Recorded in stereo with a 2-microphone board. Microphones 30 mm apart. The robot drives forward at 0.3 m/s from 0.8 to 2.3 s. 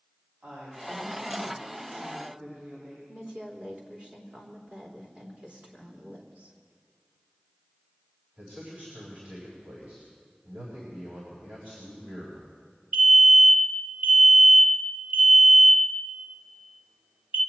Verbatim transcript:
I understand. Uh, do you need? Mitya laid her shank on the bed and kissed her on the lips. Had such a skirmish taken place, nothing beyond an absolute miracle.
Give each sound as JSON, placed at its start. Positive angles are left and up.
{"t": 0.4, "sound": "a woman speaking", "side_deg": -90, "distance_m": 6.5}
{"t": 3.1, "sound": "a woman speaking", "side_deg": -40, "distance_m": 3.0}
{"t": 8.4, "sound": "a man speaking", "side_deg": -50, "distance_m": 4.0}
{"t": 12.9, "sound": "a fire alarm", "side_deg": -50, "distance_m": 2.0}